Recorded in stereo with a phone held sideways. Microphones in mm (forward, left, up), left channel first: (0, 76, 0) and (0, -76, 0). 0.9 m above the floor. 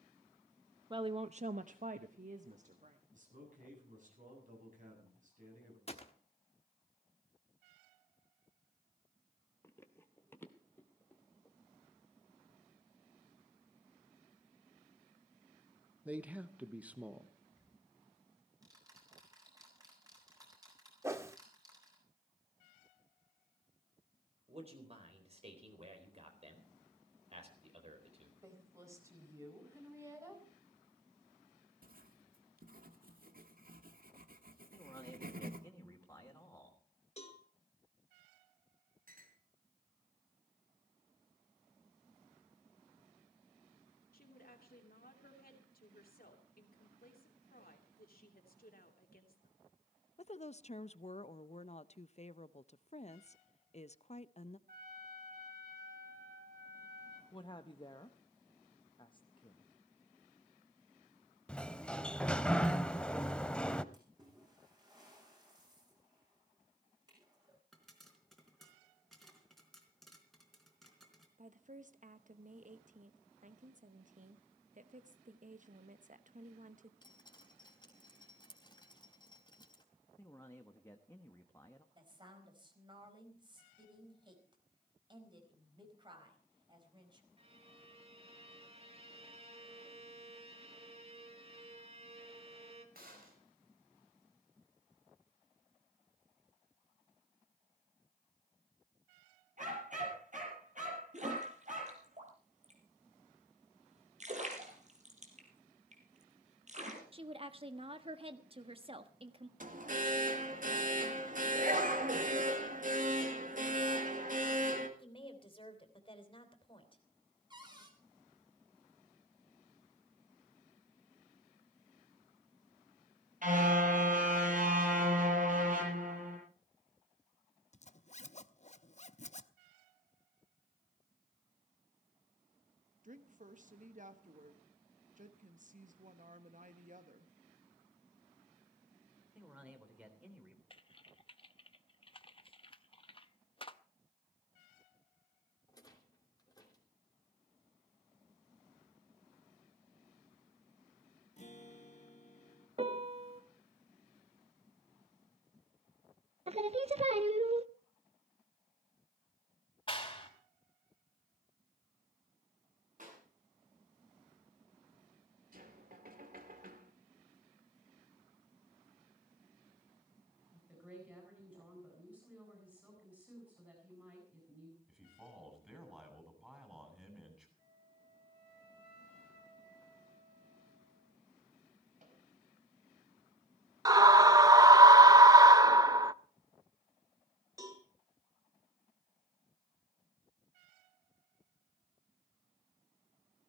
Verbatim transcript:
Well, he won't show much fight if he is Mister Brown. The smoke came from a strong double cabin, standing over... They'd have to be small. Would you mind stating where you got them? Asked the other of the two. Faithless to you, Henrietta? They were unable to get any reply at all. She would actually nod her head to herself in complacent pride that she had stood out against them. Whether those terms were or were not too favorable to France is quite an... What have you there? Asked the king. By the first act of May eighteenth, nineteen seventeen, it fixed the age limits at twenty-one to... They were unable to get any reply at all. A sound of snarling, spitting hate ended in mid-cry as Wrench... She would actually nod her head to herself in com- He may have deserved it, but that is not the point. Drink first and eat afterward. Judkins seized one arm and I the other. They were unable to get any reply. I've got a pizza pie. Gray gabardine drawn but loosely over his silken suit so that he might, if need... If he falls, they're liable to pile on him and...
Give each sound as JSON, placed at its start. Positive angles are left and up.
{"t": 0.9, "sound": "a woman speaking", "side_deg": -30, "distance_m": 0.7}
{"t": 3.1, "sound": "a man speaking", "side_deg": -55, "distance_m": 8.0}
{"t": 5.9, "sound": "a gunshot", "side_deg": 40, "distance_m": 1.3}
{"t": 9.6, "sound": "running footsteps", "side_deg": 20, "distance_m": 1.1}
{"t": 16.1, "sound": "a man speaking", "side_deg": -10, "distance_m": 1.0}
{"t": 17.5, "sound": "ticking", "side_deg": -25, "distance_m": 8.0}
{"t": 21.0, "sound": "a whoosh", "side_deg": -15, "distance_m": 0.6}
{"t": 24.5, "sound": "a man speaking", "side_deg": -45, "distance_m": 4.0}
{"t": 28.4, "sound": "a woman speaking", "side_deg": -20, "distance_m": 5.0}
{"t": 31.8, "sound": "writing", "side_deg": -70, "distance_m": 1.5}
{"t": 34.7, "sound": "a man speaking", "side_deg": 15, "distance_m": 3.0}
{"t": 37.2, "sound": "a cowbell", "side_deg": 45, "distance_m": 3.5}
{"t": 39.1, "sound": "a clink", "side_deg": -65, "distance_m": 4.0}
{"t": 44.1, "sound": "a woman speaking", "side_deg": 75, "distance_m": 3.0}
{"t": 50.2, "sound": "a woman speaking", "side_deg": 45, "distance_m": 0.5}
{"t": 54.7, "sound": "a trumpet", "side_deg": -80, "distance_m": 3.0}
{"t": 57.3, "sound": "a woman speaking", "side_deg": 35, "distance_m": 0.8}
{"t": 61.5, "sound": "a sliding door", "side_deg": 5, "distance_m": 0.8}
{"t": 63.9, "sound": "a splash", "side_deg": -25, "distance_m": 9.0}
{"t": 67.7, "sound": "a pop", "side_deg": 0, "distance_m": 3.5}
{"t": 71.4, "sound": "a woman speaking", "side_deg": -55, "distance_m": 0.9}
{"t": 77.0, "sound": "dripping", "side_deg": 30, "distance_m": 3.5}
{"t": 80.2, "sound": "a man speaking", "side_deg": 20, "distance_m": 1.1}
{"t": 82.0, "sound": "a woman speaking", "side_deg": -30, "distance_m": 4.5}
{"t": 87.4, "sound": "a violin", "side_deg": -40, "distance_m": 2.0}
{"t": 93.0, "sound": "a gunshot", "side_deg": -75, "distance_m": 6.0}
{"t": 99.6, "sound": "a dog barking", "side_deg": -55, "distance_m": 5.5}
{"t": 101.1, "sound": "a splash", "side_deg": -50, "distance_m": 4.0}
{"t": 107.1, "sound": "a woman speaking", "side_deg": -40, "distance_m": 1.4}
{"t": 109.6, "sound": "an alarm", "side_deg": -60, "distance_m": 2.0}
{"t": 115.0, "sound": "a woman speaking", "side_deg": 35, "distance_m": 3.0}
{"t": 117.5, "sound": "a cupboard door", "side_deg": -30, "distance_m": 3.5}
{"t": 123.4, "sound": "a car horn", "side_deg": -60, "distance_m": 9.0}
{"t": 127.7, "sound": "a zipper", "side_deg": 50, "distance_m": 0.5}
{"t": 133.0, "sound": "a woman speaking", "side_deg": -55, "distance_m": 1.2}
{"t": 139.3, "sound": "a man speaking", "side_deg": -10, "distance_m": 3.5}
{"t": 140.7, "sound": "typing on a keyboard", "side_deg": 35, "distance_m": 0.6}
{"t": 145.7, "sound": "a rattle", "side_deg": 25, "distance_m": 3.0}
{"t": 151.4, "sound": "a guitar", "side_deg": 50, "distance_m": 1.3}
{"t": 152.8, "sound": "a piano", "side_deg": -40, "distance_m": 1.9}
{"t": 156.5, "sound": "singing", "side_deg": -45, "distance_m": 0.6}
{"t": 159.9, "sound": "a clap", "side_deg": 35, "distance_m": 3.0}
{"t": 163.0, "sound": "a clap", "side_deg": -55, "distance_m": 8.5}
{"t": 165.5, "sound": "knocking", "side_deg": -65, "distance_m": 1.8}
{"t": 170.5, "sound": "a woman speaking", "side_deg": -10, "distance_m": 7.5}
{"t": 174.9, "sound": "a man speaking", "side_deg": -5, "distance_m": 6.5}
{"t": 177.6, "sound": "a flute", "side_deg": -35, "distance_m": 8.5}
{"t": 182.0, "sound": "a microwave", "side_deg": -55, "distance_m": 4.5}
{"t": 183.8, "sound": "a scream", "side_deg": -25, "distance_m": 0.6}
{"t": 187.6, "sound": "a cowbell", "side_deg": -25, "distance_m": 4.0}